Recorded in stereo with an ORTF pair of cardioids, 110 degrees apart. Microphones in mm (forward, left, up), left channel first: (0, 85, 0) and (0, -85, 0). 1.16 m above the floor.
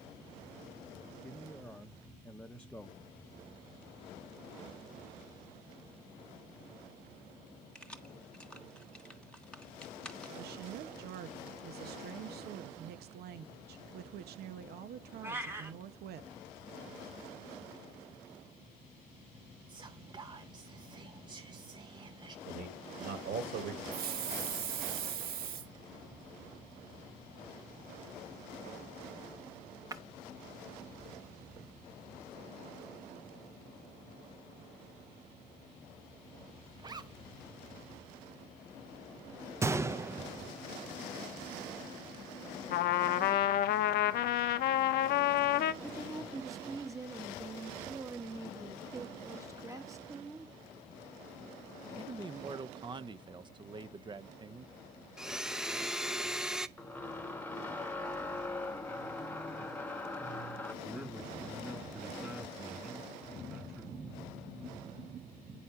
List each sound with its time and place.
1.2 s a man speaking: 10° left, 0.9 m
7.8 s keys jangling: 5° left, 1.5 m
10.4 s a woman speaking: 70° right, 1.0 m
15.2 s a cat meowing: 10° right, 1.6 m
19.7 s whispering: 25° right, 0.6 m
22.4 s a man speaking: 65° right, 1.9 m
23.9 s a hiss: 65° right, 1.5 m
29.9 s breaking glass: 20° right, 0.9 m
36.8 s a zipper: 25° right, 0.9 m
39.6 s a gunshot: 15° right, 0.7 m
42.7 s a trumpet: 70° left, 0.7 m
45.8 s a woman speaking: 15° right, 1.5 m
52.0 s a man speaking: 25° right, 0.7 m
55.2 s a blender: 5° right, 0.6 m
56.8 s a squeak: 10° left, 1.2 m
60.8 s a man speaking: 5° right, 2 m